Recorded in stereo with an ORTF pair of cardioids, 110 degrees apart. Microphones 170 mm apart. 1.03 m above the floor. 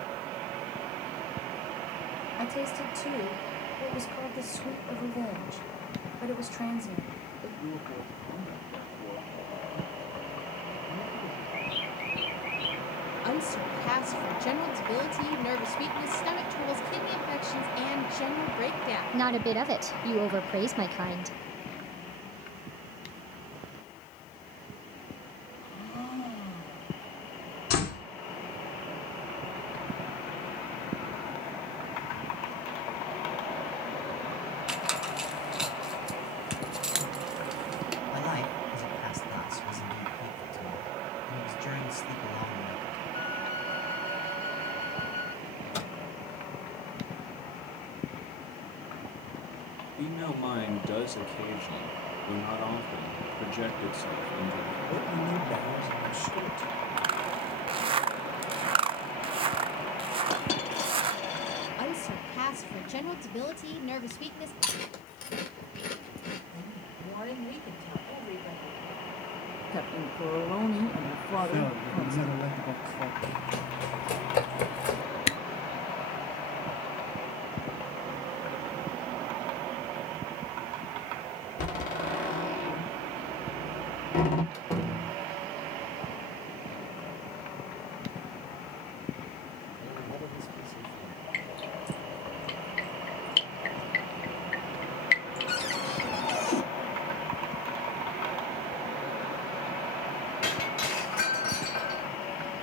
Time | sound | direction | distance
2.4 | a woman speaking | 20° left | 2.5 m
7.6 | a man speaking | 55° left | 1.9 m
11.5 | a bird | 70° left | 3 m
13.2 | a woman speaking | 65° left | 1.2 m
19.1 | a woman speaking | 20° right | 0.5 m
25.6 | a blender | 30° left | 3.5 m
27.7 | a door slam | 70° left | 1.8 m
34.7 | a squeak | 5° right | 1.0 m
38.1 | a man speaking | 65° left | 3 m
43.1 | a flute | 35° left | 1.2 m
45.5 | a microwave | 40° left | 3.5 m
50.0 | a man speaking | 70° left | 1.7 m
54.9 | a man speaking | 50° left | 4 m
57.0 | a zipper | 30° right | 0.6 m
60.3 | a dropped coin | 45° left | 4 m
61.8 | a woman speaking | 45° left | 0.9 m
64.6 | chewing | 55° left | 3.5 m
66.5 | a woman speaking | 55° left | 4.5 m
69.7 | a woman speaking | 25° left | 0.9 m
71.3 | a man speaking | 50° left | 1.7 m
73.2 | running footsteps | 55° left | 5 m
75.3 | a camera shutter | 40° left | 0.6 m
81.6 | a door slam | 55° left | 2.5 m
84.5 | a door slam | 20° left | 2.5 m
89.8 | a man speaking | 55° left | 3.5 m
91.3 | dripping | 70° left | 3 m
95.5 | a cupboard door | 35° left | 4.5 m
100.4 | breaking glass | 55° left | 5 m